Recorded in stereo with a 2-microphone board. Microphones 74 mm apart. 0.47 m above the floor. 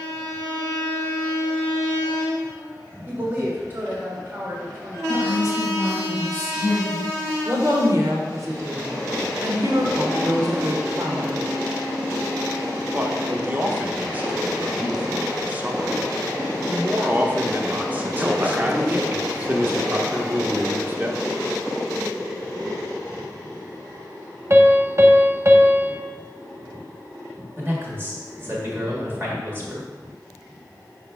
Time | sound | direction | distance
3.1 | a woman speaking | 25° right (ahead or behind) | 1.5 m
5.1 | a woman speaking | 10° right (ahead or behind) | 2.5 m
7.5 | a woman speaking | 50° right (ahead or behind) | 1.1 m
12.9 | a man speaking | 25° right (ahead or behind) | 0.7 m
18.1 | a man speaking | 25° right (ahead or behind) | 0.8 m
24.5 | a piano | 35° right (ahead or behind) | 0.5 m
27.6 | a man speaking | 30° right (ahead or behind) | 1.5 m